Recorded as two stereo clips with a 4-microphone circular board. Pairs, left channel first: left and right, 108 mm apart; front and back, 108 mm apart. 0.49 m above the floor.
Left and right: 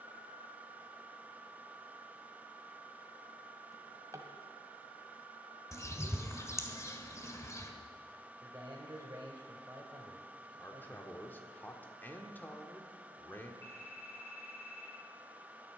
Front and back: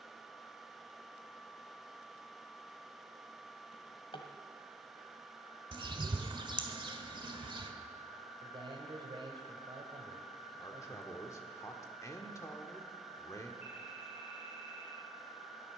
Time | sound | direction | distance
3.7 | a drawer | 30° right | 1.4 m
5.7 | a bird | 150° left | 1.3 m
8.4 | a man speaking | 150° right | 1.5 m
10.6 | a man speaking | 35° left | 1.3 m
13.6 | a phone ringing | 25° left | 6 m